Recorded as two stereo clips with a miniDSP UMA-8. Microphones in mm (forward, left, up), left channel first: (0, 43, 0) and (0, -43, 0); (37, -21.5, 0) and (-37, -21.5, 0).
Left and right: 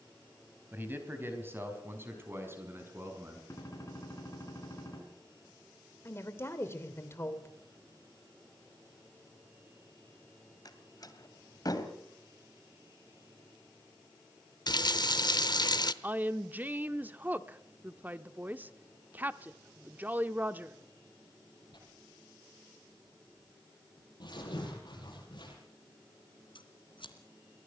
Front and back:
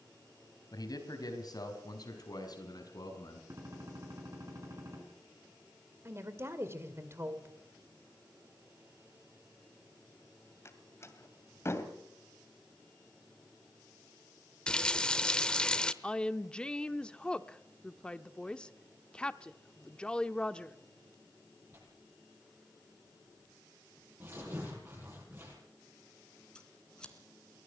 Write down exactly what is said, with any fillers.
But he did forget himself once or twice within a twelve-month. I never doubted you had been told. I am James Hook, replied the voice, captain of the Jolly Roger.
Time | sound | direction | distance
0.7 | a man speaking | 25° right | 3.5 m
3.5 | a gunshot | 135° left | 5 m
6.0 | a woman speaking | 140° left | 1.9 m
10.7 | a door slam | 50° left | 2 m
14.7 | a running tap | 75° left | 0.8 m
16.0 | a woman speaking | 60° right | 0.7 m
21.7 | tearing paper | 120° left | 7.5 m
26.6 | scissors | 80° left | 2.5 m